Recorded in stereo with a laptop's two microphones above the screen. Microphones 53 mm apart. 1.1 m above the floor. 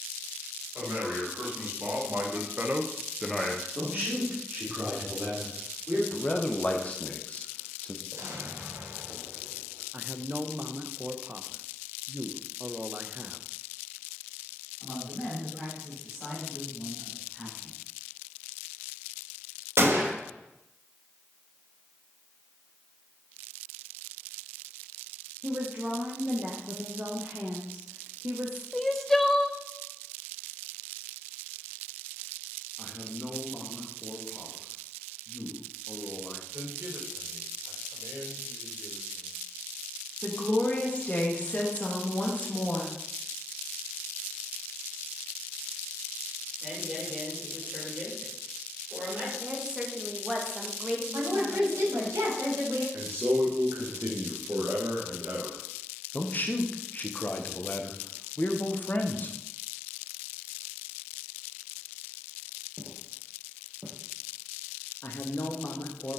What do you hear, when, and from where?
0.8 s a man speaking: 40° right (ahead or behind), 3 m; by 3.6 s 15° left (ahead or behind), 0.9 m
3.8 s a man speaking: 35° right (ahead or behind), 2.5 m
6.1 s a man speaking: 25° left (ahead or behind), 0.5 m
8.1 s an explosion: 85° right, 3.5 m
9.9 s a man speaking: 35° right (ahead or behind), 0.5 m
14.8 s a man speaking: centre (ahead or behind), 3.5 m
19.8 s a gunshot: 55° right (ahead or behind), 0.9 m
25.4 s a woman speaking: 35° right (ahead or behind), 1.0 m
28.7 s crying: 5° left (ahead or behind), 0.6 m
32.8 s a man speaking: 30° left (ahead or behind), 1.2 m
36.5 s a man speaking: 85° right, 3.5 m
40.2 s a woman speaking: 30° left (ahead or behind), 1.2 m
46.6 s a man speaking: 15° right (ahead or behind), 3.5 m
49.4 s a woman speaking: 15° right (ahead or behind), 1.1 m
51.1 s a woman speaking: 85° right, 3.5 m
52.9 s a man speaking: 65° right (ahead or behind), 1.5 m
56.1 s a man speaking: 35° left (ahead or behind), 0.9 m
62.8 s footsteps: 25° right (ahead or behind), 1.5 m; by 64.0 s 60° right (ahead or behind), 1.9 m
65.0 s a man speaking: 60° left (ahead or behind), 1.0 m